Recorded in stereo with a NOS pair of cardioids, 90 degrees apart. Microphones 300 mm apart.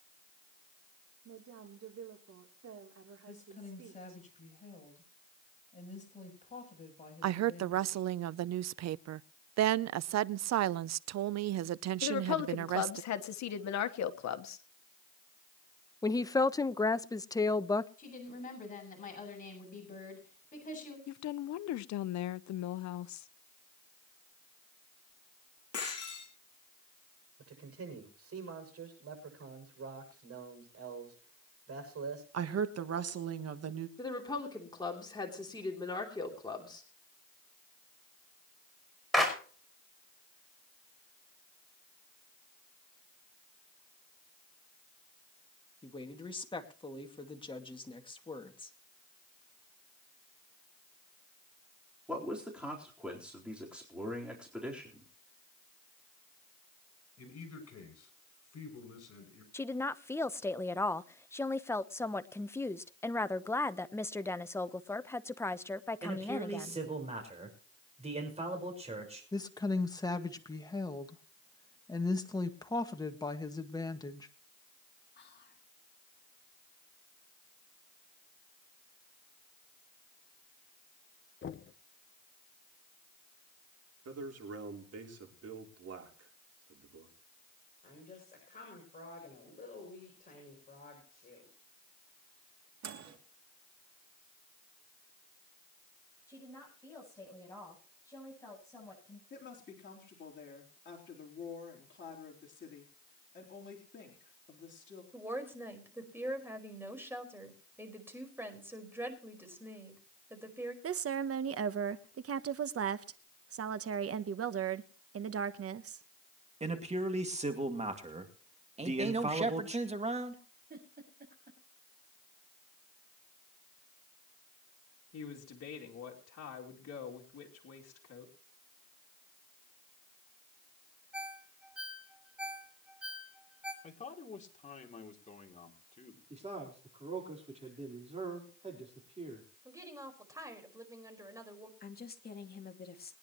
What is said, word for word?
Madame de Villefort fell at her husband's feet. This cunning savage beheld, and this fully profited by his... I heard the rustling of the newspaper. Then a sudden silence told me his attention had been arrested. The Republican clubs had seceded monarchical clubs. When he felt him grasp his tail, Buck... She didn't remember then that my other name would be Bird, because you... You've done wonders down there at the mill house. But to continue, sea monsters, leprechauns, rocks, gnomes, elves, basilisks... I heard the rustling of the new... The Republican clubs had seceded monarchical clubs. He waited respectfully for the judge's next words. What was the consequence of these exploring expeditions? In either case, feebleness and... She did not feel stately at all. She only felt somewhat confused, and rather glad that Mister Dennis Oglethorpe had surprised her by coming in, in again. In a purely civil matter, the infallible church... This cunning savage beheld, and instantly profited by his advantage. Feathers around base of bill black, said the book. I'm just a common frog and a little wee tiny frog, too. She did not feel stately at all. She only felt somewhat confused. It must be comfortable there, after the roar and clatter of the city, and only think of the still... Towards night, the fear of having no shelter made the two friends so dreadfully dismayed that the fear... This ceremony over, the captive was left, solitary and bewildered, in the darkness. In a purely civil matter, ain't the they no Shepherdsons around? He was debating what tie would go with which waistcoat. I thought it was time I was going off, too. Besides, the Carocus which had been reserved had disappeared. I'm getting awful tired of living under another woman. I'm just getting him a bit of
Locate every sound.
1.2 s a woman speaking: 60° right, 3.5 m
3.3 s a woman speaking: 25° left, 8.5 m
7.2 s a woman speaking: 60° right, 0.6 m
12.0 s a woman speaking: 65° left, 1.4 m
16.0 s a woman speaking: 10° left, 0.9 m
18.0 s a woman speaking: 25° left, 8 m
21.1 s a woman speaking: 70° left, 0.8 m
25.7 s breaking glass: 50° left, 8 m
27.4 s a man speaking: 50° right, 7 m
32.3 s a woman speaking: 55° right, 1.4 m
34.0 s a woman speaking: 15° left, 3 m
39.1 s a clap: straight ahead, 5.5 m
45.8 s a woman speaking: 15° left, 2.5 m
52.1 s a man speaking: 5° right, 4 m
57.2 s a man speaking: 55° left, 7 m
59.5 s a woman speaking: 10° left, 0.9 m
66.0 s a man speaking: 20° right, 5 m
69.3 s a woman speaking: 10° left, 1.9 m
75.2 s whispering: 35° left, 3 m
81.4 s knocking: 40° left, 0.9 m
84.0 s a man speaking: 55° right, 3.5 m
87.8 s a woman speaking: 30° left, 7 m
92.8 s a microwave: 65° right, 3 m
96.3 s a woman speaking: 10° left, 10 m
99.3 s a woman speaking: 35° left, 4 m
105.1 s a woman speaking: 5° right, 5 m
110.8 s a woman speaking: 50° right, 1.0 m
116.6 s a man speaking: 20° right, 2.5 m
118.8 s a man speaking: 20° right, 1.9 m
120.7 s a giggle: 30° right, 6 m
125.1 s a man speaking: 55° left, 3 m
131.1 s a ringtone: 5° right, 3.5 m
133.8 s a man speaking: 25° left, 3 m
136.3 s a man speaking: 20° right, 4.5 m
139.7 s a woman speaking: 10° right, 5 m
141.8 s a woman speaking: 30° left, 2.5 m